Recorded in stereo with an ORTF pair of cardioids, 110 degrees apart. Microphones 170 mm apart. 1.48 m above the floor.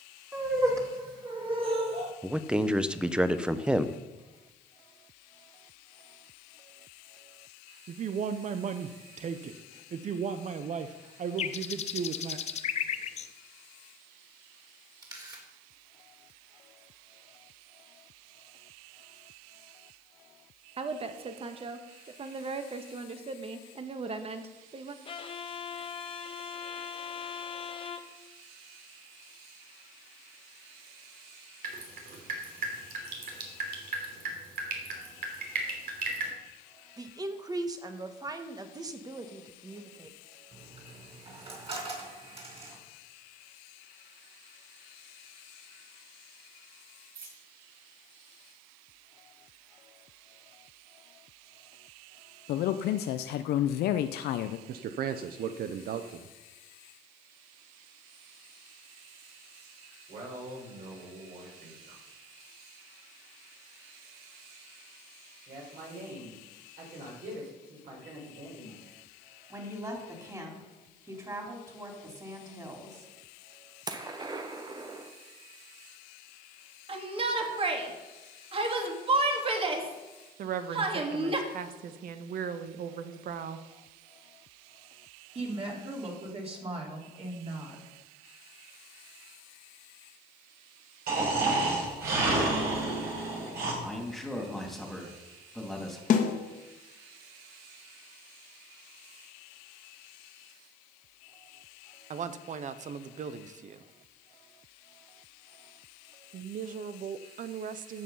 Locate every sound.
0.3 s laughter: 15° right, 3 m; by 2.1 s 40° right, 2.0 m
2.2 s a man speaking: 5° right, 0.7 m
7.9 s a man speaking: 45° right, 0.7 m
11.4 s a bird: 40° left, 0.8 m
15.0 s a camera shutter: 25° right, 3.5 m
20.8 s a woman speaking: 35° right, 1.3 m
25.1 s a violin: 30° left, 1.1 m
31.6 s dripping: 65° right, 3 m
37.0 s a woman speaking: 20° right, 1.4 m
40.5 s a dropped coin: 35° right, 5 m
47.1 s a dropped coin: 60° right, 6.5 m
52.5 s a man speaking: 70° left, 0.6 m
54.7 s a man speaking: 60° right, 0.7 m
60.1 s a man speaking: 55° right, 5.5 m
65.5 s a man speaking: 60° right, 6 m
69.5 s a woman speaking: 20° right, 3.5 m
73.9 s a gunshot: 25° right, 1.1 m
76.9 s a shout: 35° right, 2.5 m
80.4 s a woman speaking: 60° right, 1.1 m
85.3 s a woman speaking: 35° right, 3.5 m
91.1 s snoring: 65° right, 7 m
93.8 s a man speaking: straight ahead, 2.5 m
96.1 s a snare drum: 50° left, 1.7 m
102.1 s a man speaking: 50° right, 0.9 m
106.3 s a woman speaking: 50° right, 0.7 m